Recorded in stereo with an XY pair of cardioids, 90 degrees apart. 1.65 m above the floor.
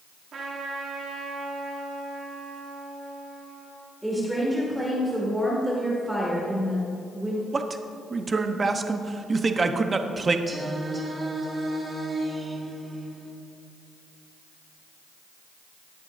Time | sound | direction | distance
0.3 | a trumpet | 65° right | 2.5 m
4.0 | a woman speaking | 5° right | 2 m
7.5 | a man speaking | 35° right | 1.0 m
10.5 | singing | 25° right | 2 m